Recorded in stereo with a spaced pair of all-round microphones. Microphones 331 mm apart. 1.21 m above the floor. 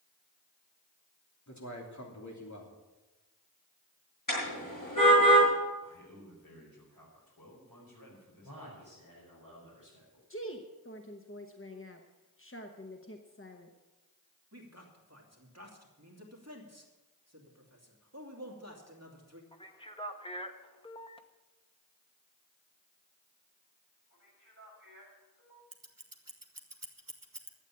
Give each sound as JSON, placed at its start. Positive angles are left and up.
{"t": 1.5, "sound": "a man speaking", "side_deg": 55, "distance_m": 3.0}
{"t": 4.3, "sound": "a car horn", "side_deg": 65, "distance_m": 7.5}
{"t": 5.8, "sound": "a man speaking", "side_deg": 80, "distance_m": 5.0}
{"t": 8.4, "sound": "a man speaking", "side_deg": 70, "distance_m": 7.5}
{"t": 10.3, "sound": "a woman speaking", "side_deg": 35, "distance_m": 1.1}
{"t": 14.5, "sound": "a man speaking", "side_deg": -45, "distance_m": 2.5}
{"t": 19.5, "sound": "a man speaking", "side_deg": 15, "distance_m": 1.1}
{"t": 24.1, "sound": "a man speaking", "side_deg": 60, "distance_m": 7.5}
{"t": 25.7, "sound": "scissors", "side_deg": -70, "distance_m": 1.3}